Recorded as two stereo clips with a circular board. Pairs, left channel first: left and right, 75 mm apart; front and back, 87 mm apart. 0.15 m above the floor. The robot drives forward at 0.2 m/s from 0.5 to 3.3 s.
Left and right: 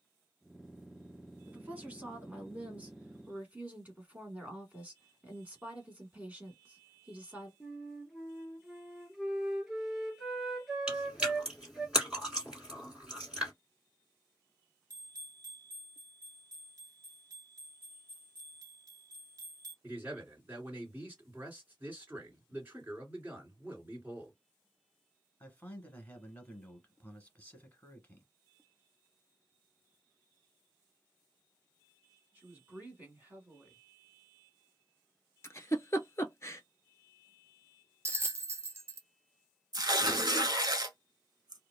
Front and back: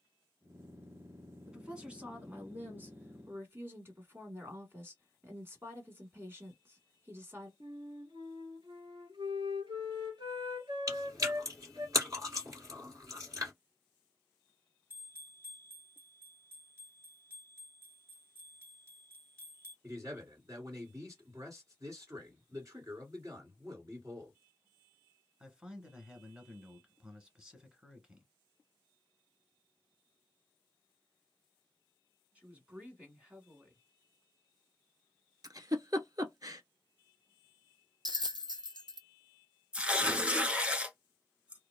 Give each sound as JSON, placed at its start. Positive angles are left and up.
{"t": 1.5, "sound": "a woman speaking", "azimuth_deg": -115, "distance_m": 1.1}
{"t": 7.6, "sound": "a flute", "azimuth_deg": -175, "distance_m": 0.8}
{"t": 10.9, "sound": "chewing", "azimuth_deg": -160, "distance_m": 1.9}
{"t": 14.9, "sound": "a bell", "azimuth_deg": -125, "distance_m": 1.3}
{"t": 19.8, "sound": "a man speaking", "azimuth_deg": -150, "distance_m": 2.0}
{"t": 25.4, "sound": "a man speaking", "azimuth_deg": 120, "distance_m": 1.0}
{"t": 32.4, "sound": "a woman speaking", "azimuth_deg": -125, "distance_m": 1.2}
{"t": 35.4, "sound": "a giggle", "azimuth_deg": 140, "distance_m": 0.5}
{"t": 38.0, "sound": "a bell", "azimuth_deg": -145, "distance_m": 0.5}
{"t": 39.7, "sound": "tearing paper", "azimuth_deg": -105, "distance_m": 0.7}